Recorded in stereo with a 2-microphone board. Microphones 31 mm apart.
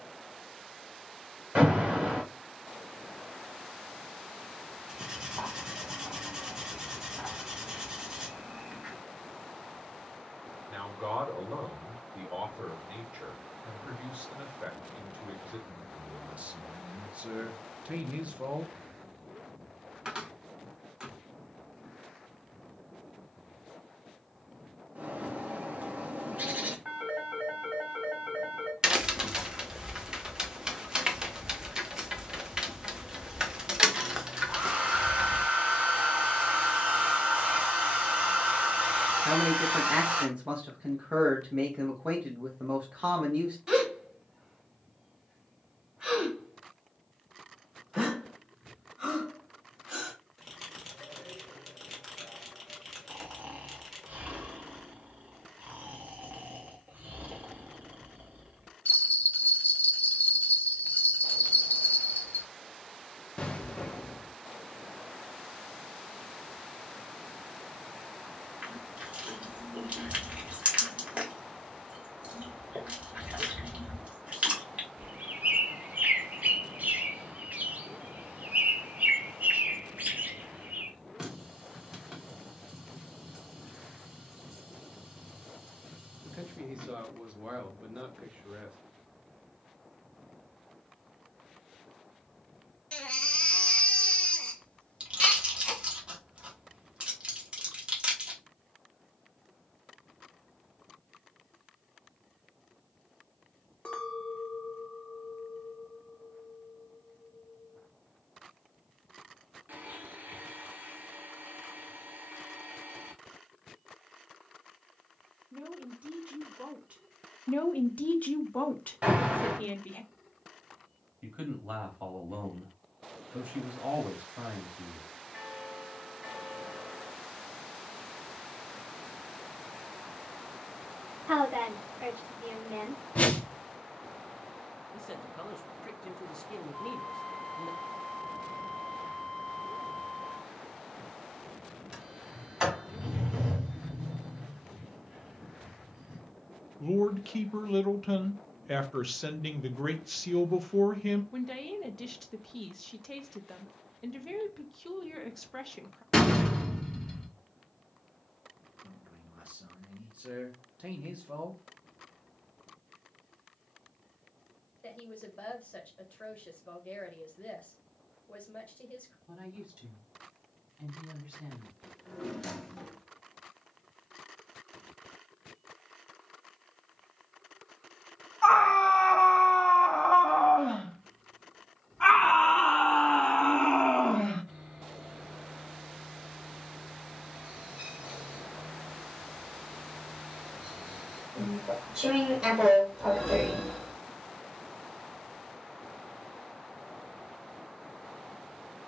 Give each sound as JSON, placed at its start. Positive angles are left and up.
{"t": 1.6, "sound": "an alarm", "side_deg": -45, "distance_m": 1.7}
{"t": 4.9, "sound": "cutlery clinking", "side_deg": -20, "distance_m": 1.0}
{"t": 10.7, "sound": "a man speaking", "side_deg": -40, "distance_m": 1.5}
{"t": 15.7, "sound": "a man speaking", "side_deg": -45, "distance_m": 0.7}
{"t": 20.1, "sound": "a cupboard door", "side_deg": -20, "distance_m": 1.0}
{"t": 24.9, "sound": "a bird", "side_deg": -60, "distance_m": 0.9}
{"t": 26.9, "sound": "a phone ringing", "side_deg": -40, "distance_m": 1.8}
{"t": 28.8, "sound": "a crack", "side_deg": -25, "distance_m": 0.7}
{"t": 34.5, "sound": "a hair dryer", "side_deg": -45, "distance_m": 1.1}
{"t": 39.2, "sound": "a man speaking", "side_deg": -40, "distance_m": 0.9}
{"t": 43.7, "sound": "a gasp", "side_deg": -20, "distance_m": 1.7}
{"t": 50.4, "sound": "a bell", "side_deg": 0, "distance_m": 1.3}
{"t": 53.1, "sound": "snoring", "side_deg": -70, "distance_m": 0.9}
{"t": 58.9, "sound": "a bell", "side_deg": 75, "distance_m": 0.6}
{"t": 63.4, "sound": "an explosion", "side_deg": 35, "distance_m": 0.7}
{"t": 68.6, "sound": "crushing", "side_deg": -45, "distance_m": 1.7}
{"t": 75.0, "sound": "a bird", "side_deg": -60, "distance_m": 0.6}
{"t": 81.2, "sound": "a running tap", "side_deg": -15, "distance_m": 1.2}
{"t": 86.2, "sound": "a man speaking", "side_deg": -35, "distance_m": 0.9}
{"t": 92.9, "sound": "a baby crying", "side_deg": 40, "distance_m": 0.6}
{"t": 95.0, "sound": "a pop", "side_deg": -35, "distance_m": 1.2}
{"t": 103.8, "sound": "a clink", "side_deg": 30, "distance_m": 0.9}
{"t": 109.7, "sound": "a blender", "side_deg": -75, "distance_m": 0.7}
{"t": 115.5, "sound": "a woman speaking", "side_deg": -50, "distance_m": 1.1}
{"t": 117.5, "sound": "a woman speaking", "side_deg": 55, "distance_m": 0.6}
{"t": 119.0, "sound": "an alarm", "side_deg": -50, "distance_m": 1.7}
{"t": 121.2, "sound": "a man speaking", "side_deg": -55, "distance_m": 1.5}
{"t": 125.3, "sound": "a bell", "side_deg": -35, "distance_m": 1.9}
{"t": 131.3, "sound": "a woman speaking", "side_deg": -75, "distance_m": 1.0}
{"t": 133.2, "sound": "a whoosh", "side_deg": 50, "distance_m": 0.6}
{"t": 134.9, "sound": "a man speaking", "side_deg": 25, "distance_m": 0.7}
{"t": 136.7, "sound": "a flute", "side_deg": 25, "distance_m": 1.0}
{"t": 141.9, "sound": "a sliding door", "side_deg": -25, "distance_m": 1.8}
{"t": 146.8, "sound": "a man speaking", "side_deg": 0, "distance_m": 0.5}
{"t": 151.3, "sound": "a woman speaking", "side_deg": 10, "distance_m": 0.6}
{"t": 156.1, "sound": "a door slam", "side_deg": 20, "distance_m": 1.2}
{"t": 158.8, "sound": "a man speaking", "side_deg": -50, "distance_m": 0.9}
{"t": 164.8, "sound": "a woman speaking", "side_deg": 55, "distance_m": 1.0}
{"t": 169.3, "sound": "a woman speaking", "side_deg": -40, "distance_m": 1.6}
{"t": 171.8, "sound": "a drawer", "side_deg": 15, "distance_m": 0.7}
{"t": 178.4, "sound": "a scream", "side_deg": 30, "distance_m": 0.7}
{"t": 184.5, "sound": "sawing", "side_deg": -35, "distance_m": 1.8}
{"t": 191.3, "sound": "chewing", "side_deg": -25, "distance_m": 1.5}
{"t": 192.9, "sound": "a whoosh", "side_deg": 10, "distance_m": 0.9}